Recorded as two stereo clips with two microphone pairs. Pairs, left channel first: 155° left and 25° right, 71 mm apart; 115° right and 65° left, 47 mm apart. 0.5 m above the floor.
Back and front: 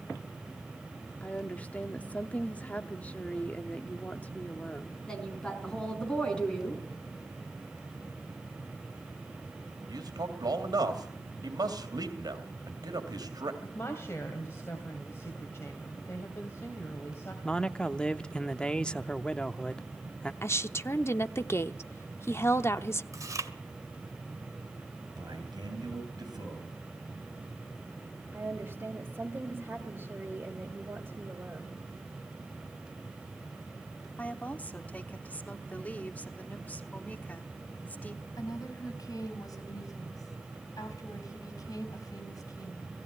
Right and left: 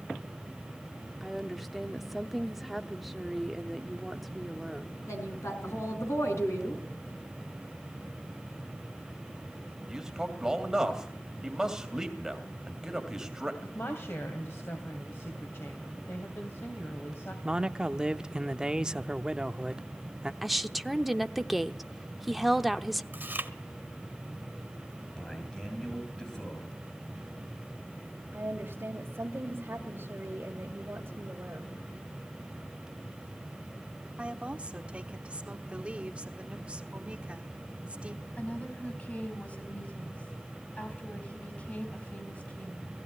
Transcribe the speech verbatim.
I understand that something has happened, Cherie, and that you want to be alone. Then you've got the whole of the boy, do you? He's talked long enough. He must sleep now and get up his strength. My share in discovering the secret chamber, they have been singularly successful. Monica lived in the days of her widowhood. As she turned in at the gate, he held out his... By Daniel Defoe. I understand that something has happened, Cherie, and that you want to be alone. I have also taken to smoke the leaves of the Nux vomica. Steve. Another hurricane was in Afterward, he became a famous king.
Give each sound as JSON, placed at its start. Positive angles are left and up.
{"t": 1.2, "sound": "a woman speaking", "azimuth_deg": 150, "distance_m": 1.2}
{"t": 5.1, "sound": "a woman speaking", "azimuth_deg": -125, "distance_m": 5.5}
{"t": 9.9, "sound": "a man speaking", "azimuth_deg": -20, "distance_m": 2.5}
{"t": 13.6, "sound": "a woman speaking", "azimuth_deg": -150, "distance_m": 2.5}
{"t": 17.4, "sound": "a man speaking", "azimuth_deg": 105, "distance_m": 0.7}
{"t": 20.4, "sound": "a woman speaking", "azimuth_deg": 150, "distance_m": 0.8}
{"t": 23.1, "sound": "chewing", "azimuth_deg": 15, "distance_m": 1.2}
{"t": 25.2, "sound": "a man speaking", "azimuth_deg": -45, "distance_m": 8.0}
{"t": 28.3, "sound": "a woman speaking", "azimuth_deg": 30, "distance_m": 2.0}
{"t": 34.2, "sound": "a woman speaking", "azimuth_deg": 105, "distance_m": 1.2}
{"t": 38.4, "sound": "a woman speaking", "azimuth_deg": -175, "distance_m": 4.0}